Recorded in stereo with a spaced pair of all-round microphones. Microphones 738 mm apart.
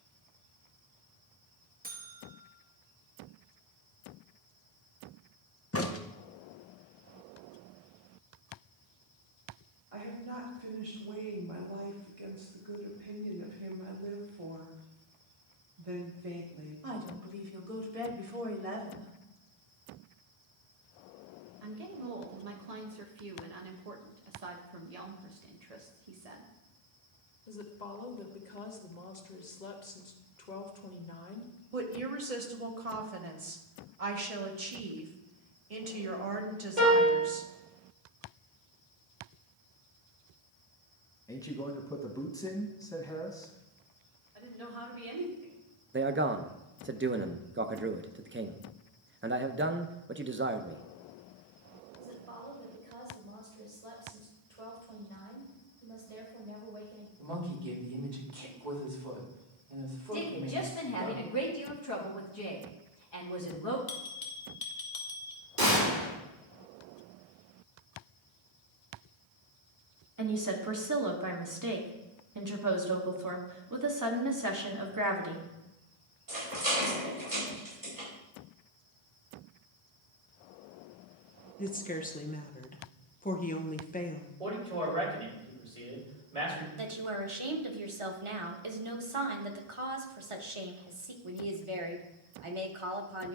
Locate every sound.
1.8 s a buzzer: 10° right (ahead or behind), 1.1 m
5.7 s a crack: 20° left (ahead or behind), 0.6 m
9.9 s a woman speaking: 45° right (ahead or behind), 1.2 m
16.8 s a woman speaking: 50° right (ahead or behind), 1.7 m
21.6 s a woman speaking: 55° right (ahead or behind), 1.1 m
27.5 s a woman speaking: 70° left (ahead or behind), 1.3 m
31.7 s a woman speaking: 50° right (ahead or behind), 1.2 m
36.8 s a piano: 80° right, 4 m
41.3 s a man speaking: 5° left (ahead or behind), 1.2 m
44.4 s a woman speaking: 55° right (ahead or behind), 2.5 m
45.9 s a man speaking: 20° right (ahead or behind), 0.5 m
52.0 s a woman speaking: 50° right (ahead or behind), 4 m
57.2 s a woman speaking: 75° right (ahead or behind), 2.5 m
60.1 s a woman speaking: 35° left (ahead or behind), 1.8 m
63.9 s a bell: 55° left (ahead or behind), 1.0 m
65.6 s a gunshot: 85° right, 3.5 m
70.2 s a woman speaking: 25° right (ahead or behind), 1.4 m
76.3 s a rattle: 85° right, 4.5 m
81.6 s a woman speaking: 10° left (ahead or behind), 0.8 m
84.4 s a man speaking: 80° right, 3.5 m
86.8 s a woman speaking: 45° right (ahead or behind), 1.1 m
91.2 s a woman speaking: 45° right (ahead or behind), 1.1 m